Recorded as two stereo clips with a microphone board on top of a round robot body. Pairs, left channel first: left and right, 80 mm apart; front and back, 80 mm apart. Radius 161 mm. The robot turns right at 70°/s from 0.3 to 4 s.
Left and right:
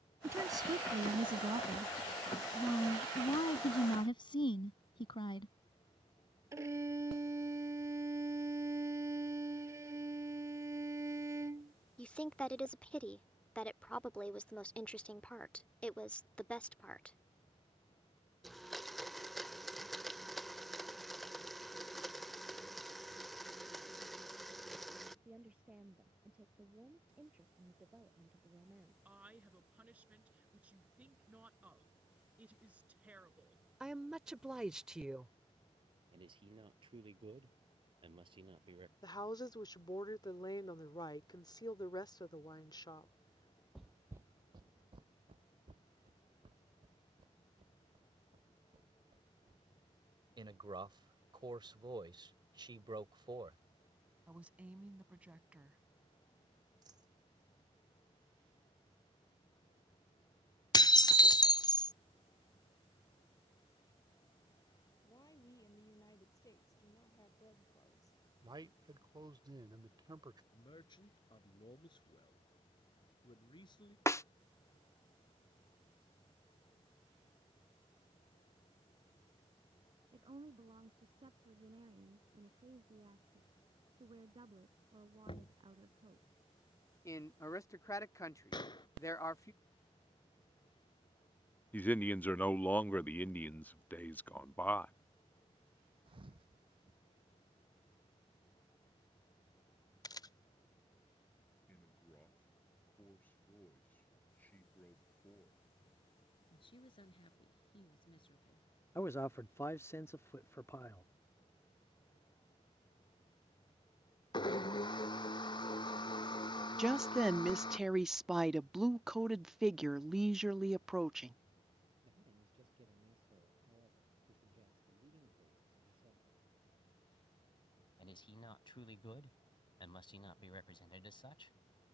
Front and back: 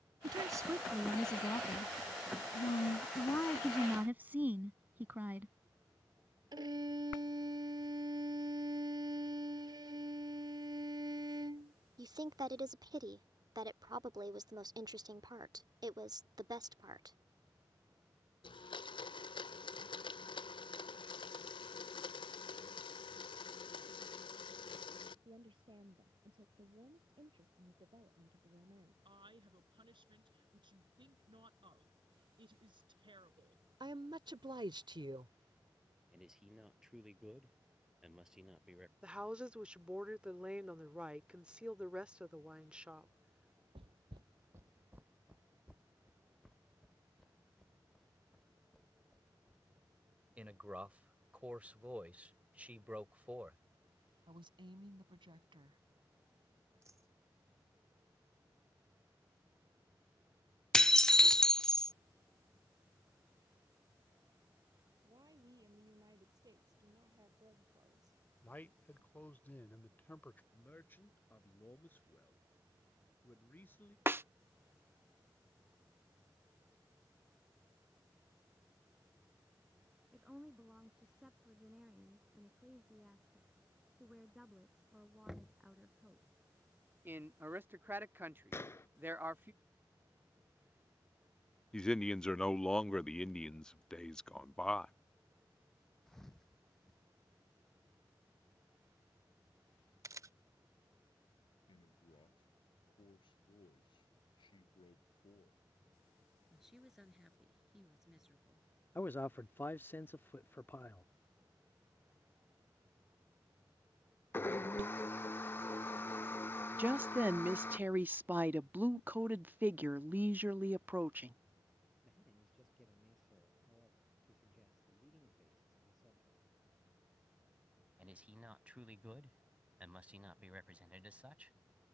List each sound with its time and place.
0.2 s a woman speaking: 150° right; by 5.5 s 110° left
6.5 s a violin: 145° right
12.0 s a woman speaking: 165° left
18.4 s a blender: straight ahead
25.2 s a woman speaking: 165° right
29.1 s a woman speaking: 165° right
33.8 s a woman speaking: 170° right
36.1 s a man speaking: 95° right
39.0 s a woman speaking: 105° left
43.8 s footsteps: straight behind; by 49.6 s 85° right
50.4 s a man speaking: 110° right
54.3 s a woman speaking: 165° right
56.8 s a dropped coin: 125° right
60.7 s dishes clattering: 80° left
65.0 s a woman speaking: 135° left
68.4 s a man speaking: 70° right
70.5 s a man speaking: 65° left
74.1 s a snare drum: 130° left
80.1 s a woman speaking: 95° right
85.3 s knocking: 95° left
87.0 s a man speaking: 125° left
88.5 s an explosion: 60° left
91.7 s a man speaking: 65° left
96.1 s a thud: 85° right
100.0 s a camera shutter: 130° left
101.7 s a man speaking: 20° left
106.5 s a woman speaking: 95° left
109.0 s a man speaking: 50° left
114.3 s a blender: 65° left
116.8 s a woman speaking: 165° right
122.0 s a man speaking: 90° right
128.0 s a man speaking: 105° left